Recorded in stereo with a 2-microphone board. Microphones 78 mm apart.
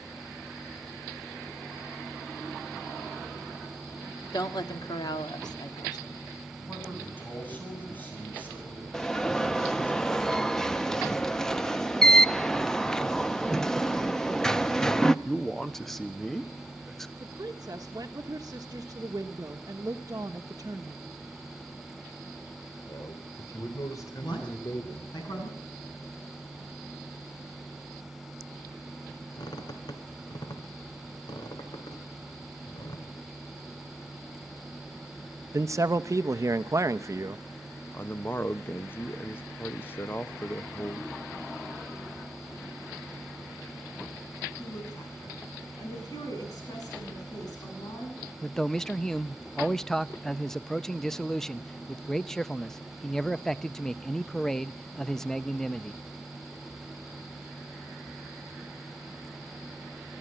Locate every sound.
4.3 s a woman speaking: 65° left (ahead or behind), 1.5 m
6.6 s a man speaking: 20° left (ahead or behind), 7.5 m
8.9 s an alarm: 10° left (ahead or behind), 0.6 m
15.2 s a man speaking: centre (ahead or behind), 1.1 m
17.2 s a woman speaking: 45° right (ahead or behind), 1.1 m
22.9 s a man speaking: 45° left (ahead or behind), 3 m
24.2 s a man speaking: 70° left (ahead or behind), 8 m
29.4 s a squeak: 65° left (ahead or behind), 2.5 m
35.5 s a man speaking: 40° right (ahead or behind), 0.7 m
37.9 s a man speaking: 30° left (ahead or behind), 0.7 m
44.6 s a woman speaking: 50° left (ahead or behind), 8 m
48.4 s a man speaking: 10° left (ahead or behind), 0.5 m